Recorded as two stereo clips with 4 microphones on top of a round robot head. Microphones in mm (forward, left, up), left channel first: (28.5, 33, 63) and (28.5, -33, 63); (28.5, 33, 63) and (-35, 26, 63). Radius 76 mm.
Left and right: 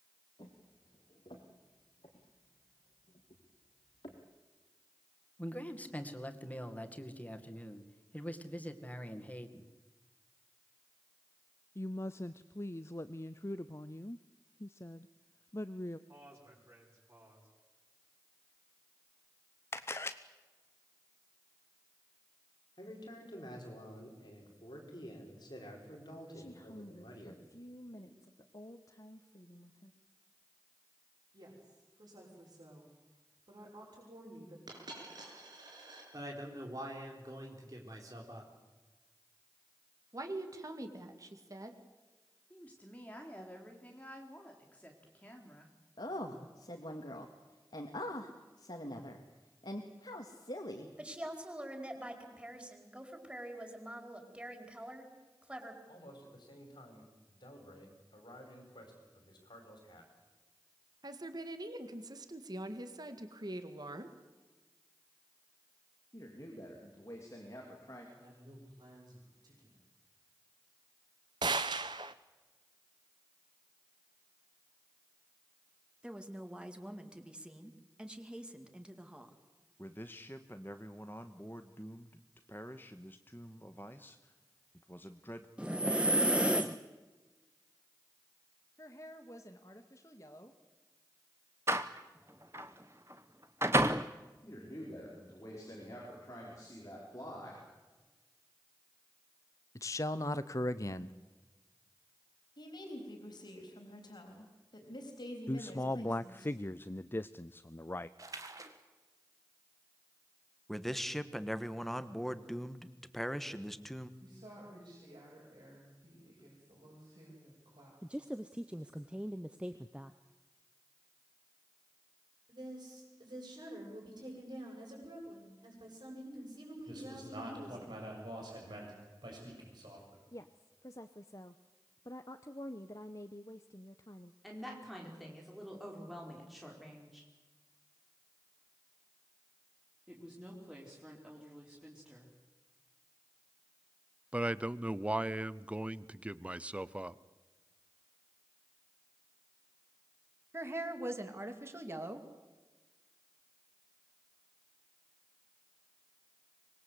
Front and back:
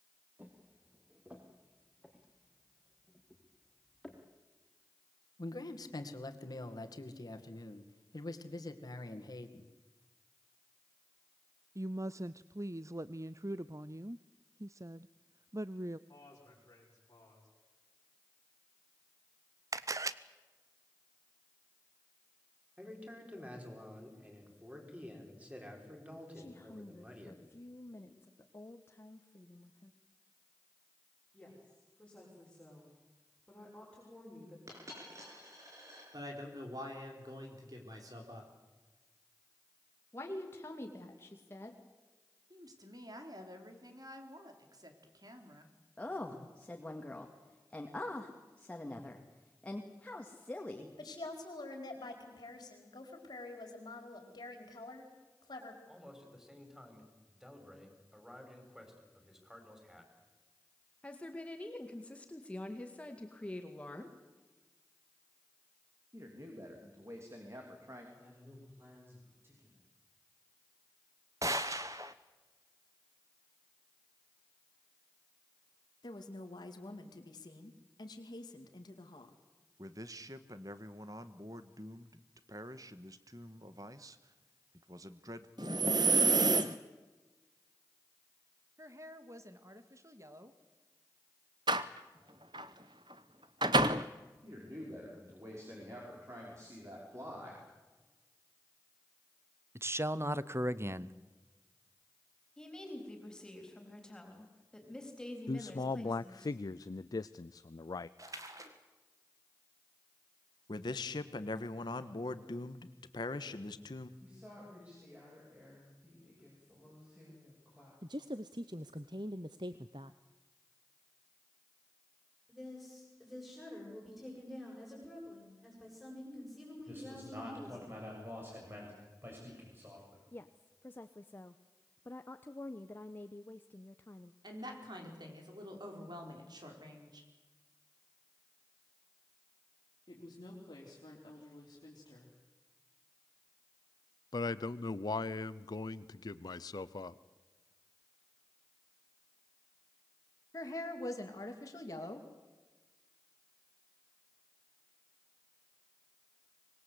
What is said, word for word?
When Graham Spencer left the mill that Tuesday afternoon, it was to visit Marion Hayden. "You mustn't please let me intrude upon you," he said, "but really—" Pause, my friends, pause. I returned to Mazatlan and at four p.m. set out for Dalton she over the muddy for a few minutes of the old-time freedom with him. "Yes, precisely so. But I ought to warn you that—" "But I don't know why I am going to give myself up." "Why do you tell me that?" she said. "Seems to me I have everything I want except a camera." "Oh," said one girl, and "ah," said another, and "how silly." But she also learned that by comparison, Gopher Prairie was a model of daring color, clever. Almost at the same time, Delbray arrived in quest of his cardinal's hat. "Has there been any inconsistency on his side to create alarm?" Peter knew better than to waste any effort trying to have no plans in particular. There was no wise woman to be seen, and she hastened into the hall. "Were this ship and everyone on board doomed to perish in this tomb of ice? It was a dreadful..." Her hair was an artificial yellow. Peter knew better than to waste any effort trying to see that fly. "It shall not occur again." He immediately perceived from her tone that Miss Daisy Two Miller's small black there. figures in the distance on the right. "Were this ship and everyone on board doomed to perish in this tomb?" "We saw it reach the outer air and beat against the low ceiling of clouds." The gist of his teaching is contained in the statement that This, this shutter will be taken down as abruptly as by some inconceivably This was not what Madame Voss had meant by speaking softly. "Yes, precisely so. But I ought to warn you that I may be wasting your time." And that kind of thing is a little overwhelming at short range. It was no place for an elderly spinster. "But I don't know why I am going to give myself up." Her hair was an artificial yellow.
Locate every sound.
0.4 s footsteps: 125° left, 3.5 m; by 4.2 s 90° left, 4 m
5.4 s a man speaking: 25° left, 2 m
11.8 s a woman speaking: 145° left, 0.5 m
16.1 s a man speaking: 45° right, 6 m
19.7 s a camera shutter: 150° left, 0.8 m
22.8 s a man speaking: 120° left, 5.5 m
26.3 s a woman speaking: 60° left, 1.6 m
31.3 s a woman speaking: 75° right, 6.5 m
34.7 s a dropped coin: 125° right, 6 m
36.1 s a man speaking: 135° right, 4 m
40.1 s a woman speaking: 55° right, 2.5 m
42.5 s a woman speaking: 165° left, 3.5 m
46.0 s a woman speaking: 80° left, 2 m
51.0 s a woman speaking: 15° right, 5 m
55.9 s a man speaking: 105° left, 6 m
61.0 s a woman speaking: 70° right, 2 m
66.1 s a man speaking: 140° left, 3 m
68.2 s a man speaking: 115° right, 7.5 m
71.4 s a gunshot: 120° right, 0.7 m
76.0 s a woman speaking: 15° right, 2.5 m
79.8 s a man speaking: 160° left, 1.2 m
85.6 s breathing: 170° right, 0.8 m
88.8 s a woman speaking: 145° left, 1.9 m
91.7 s a door slam: 150° right, 0.7 m
94.4 s a man speaking: 140° left, 5.5 m
99.8 s a man speaking: 135° left, 0.9 m
102.6 s a woman speaking: 85° left, 4 m
105.5 s a man speaking: 30° left, 0.6 m
108.2 s a splash: 130° right, 1.9 m
110.7 s a man speaking: 5° left, 1.4 m
114.2 s a woman speaking: 100° right, 9 m
118.0 s a woman speaking: 165° right, 0.6 m
122.5 s a woman speaking: 90° right, 8 m
126.9 s a man speaking: 110° right, 7 m
130.3 s a woman speaking: 60° left, 0.7 m
134.4 s a woman speaking: straight behind, 5 m
140.1 s a woman speaking: 15° right, 3.5 m
144.3 s a man speaking: 15° right, 0.8 m
150.5 s a woman speaking: 40° right, 2.5 m